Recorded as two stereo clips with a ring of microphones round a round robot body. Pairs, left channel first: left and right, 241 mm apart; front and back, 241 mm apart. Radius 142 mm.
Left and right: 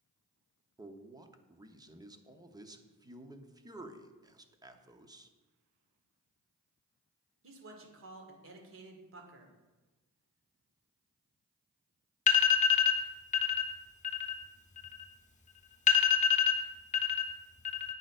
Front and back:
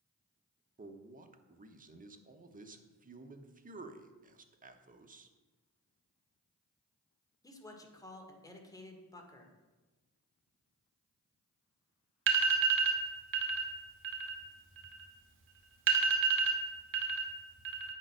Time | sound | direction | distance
0.8 | a man speaking | 155° right | 0.9 m
7.4 | a man speaking | 75° right | 1.7 m
12.3 | an alarm | 150° left | 1.1 m